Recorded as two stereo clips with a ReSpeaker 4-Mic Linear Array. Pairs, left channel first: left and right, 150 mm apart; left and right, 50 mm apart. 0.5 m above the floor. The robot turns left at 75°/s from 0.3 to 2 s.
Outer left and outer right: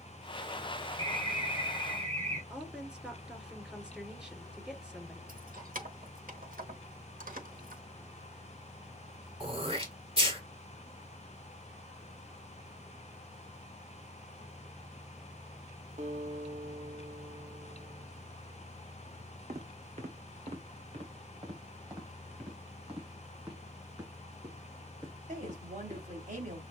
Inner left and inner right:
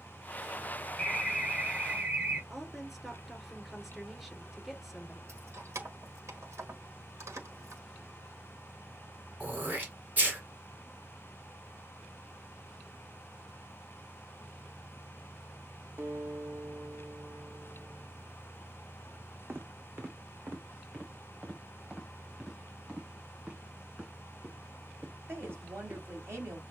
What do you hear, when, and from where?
1.0 s an alarm: 25° left, 5.5 m; by 2.4 s 50° right, 5.5 m
2.5 s a woman speaking: 5° right (ahead or behind), 1.8 m
5.3 s keys jangling: 70° right (ahead or behind), 1.1 m
9.4 s throat clearing: 40° right (ahead or behind), 1.8 m
16.0 s a guitar: 50° right (ahead or behind), 1.1 m
19.5 s footsteps: 50° right (ahead or behind), 1.7 m; by 26.1 s 25° right (ahead or behind), 5.5 m
25.3 s a woman speaking: 55° right (ahead or behind), 2.5 m